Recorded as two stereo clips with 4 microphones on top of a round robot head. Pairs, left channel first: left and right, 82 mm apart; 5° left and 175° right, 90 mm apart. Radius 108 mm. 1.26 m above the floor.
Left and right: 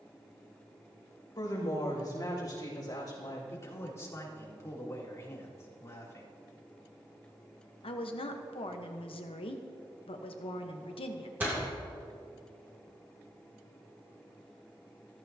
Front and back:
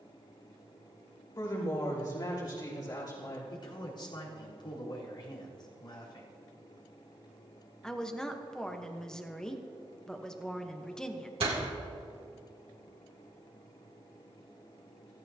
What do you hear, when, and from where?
1.4 s a woman speaking: 50° left, 5 m
3.5 s a man speaking: 35° left, 4 m
7.8 s a woman speaking: 85° left, 1.2 m
11.4 s a door slam: 160° right, 2.5 m